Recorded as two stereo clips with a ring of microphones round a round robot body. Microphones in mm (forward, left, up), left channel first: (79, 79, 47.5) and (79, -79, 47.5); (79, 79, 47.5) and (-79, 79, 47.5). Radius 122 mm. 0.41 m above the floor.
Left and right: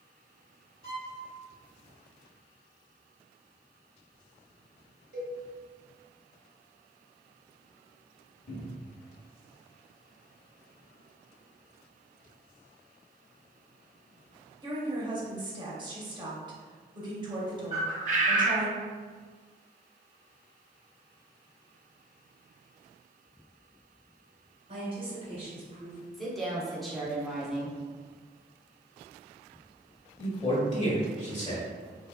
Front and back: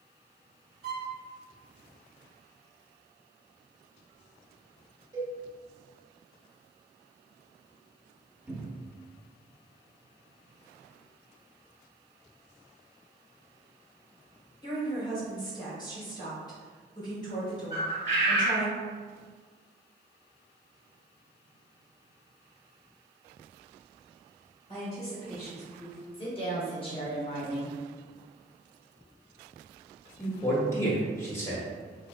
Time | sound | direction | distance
0.8 | a violin | 155° left | 1.0 m
5.1 | a cowbell | 115° right | 1.8 m
8.5 | a cupboard door | 100° left | 0.7 m
14.6 | a woman speaking | 45° right | 1.1 m
17.7 | a bird | 135° right | 0.9 m
24.7 | a woman speaking | 60° right | 1.9 m
26.1 | a woman speaking | straight ahead | 1.1 m
30.2 | a man speaking | 70° left | 1.0 m